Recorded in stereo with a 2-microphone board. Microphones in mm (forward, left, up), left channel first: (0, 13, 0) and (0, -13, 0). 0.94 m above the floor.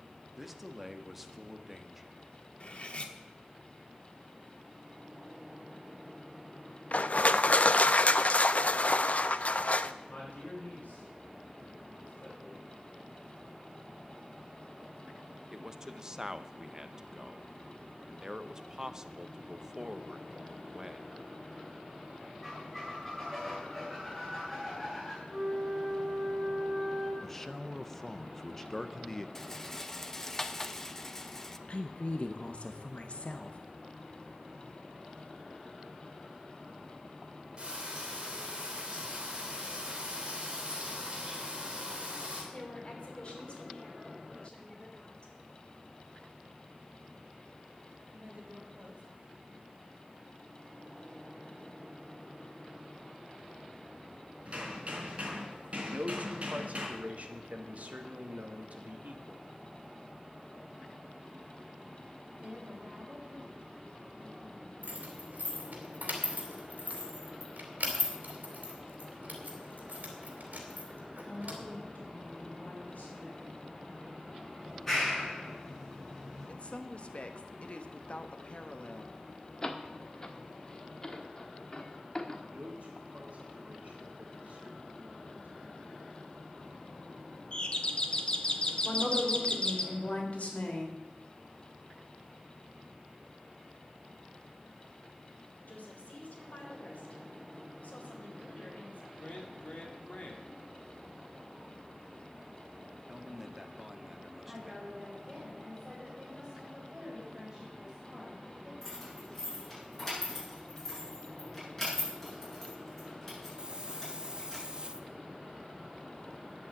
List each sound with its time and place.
0.4 s a man speaking: 5° right (ahead or behind), 1.2 m
2.6 s cutlery clinking: 45° left (ahead or behind), 1.1 m
6.9 s crushing: 60° left (ahead or behind), 0.5 m
10.1 s a man speaking: 60° left (ahead or behind), 5.5 m
15.5 s a man speaking: 20° right (ahead or behind), 0.7 m
22.4 s a squeak: 5° left (ahead or behind), 8 m
25.3 s a flute: 10° left (ahead or behind), 5 m
27.2 s a man speaking: 15° left (ahead or behind), 0.6 m
29.4 s a rattle: 15° left (ahead or behind), 0.6 m
31.7 s a woman speaking: 50° left (ahead or behind), 0.8 m
37.6 s frying: 35° right (ahead or behind), 4 m
42.5 s a woman speaking: 40° left (ahead or behind), 3.5 m
48.1 s a woman speaking: 55° right (ahead or behind), 4.5 m
54.5 s hammering: 50° right (ahead or behind), 4 m
55.9 s a man speaking: 60° right (ahead or behind), 1.6 m
62.4 s a woman speaking: 40° right (ahead or behind), 3.5 m
64.8 s keys jangling: 85° right, 3 m
71.2 s a woman speaking: 65° left (ahead or behind), 5.5 m
74.6 s a clap: 15° left (ahead or behind), 7.5 m
76.5 s a woman speaking: 50° left (ahead or behind), 1.0 m
79.6 s a door slam: 25° left (ahead or behind), 1.1 m
82.5 s a man speaking: 70° right (ahead or behind), 2.0 m
87.5 s a doorbell: 40° left (ahead or behind), 1.0 m
88.8 s a woman speaking: 55° left (ahead or behind), 3 m
95.7 s a woman speaking: 65° left (ahead or behind), 3.5 m
99.2 s a man speaking: 50° left (ahead or behind), 2.5 m
103.1 s a man speaking: 10° right (ahead or behind), 1.6 m
104.5 s a woman speaking: 20° right (ahead or behind), 5.5 m
108.8 s keys jangling: 15° left (ahead or behind), 8 m
113.6 s a hiss: 35° right (ahead or behind), 0.7 m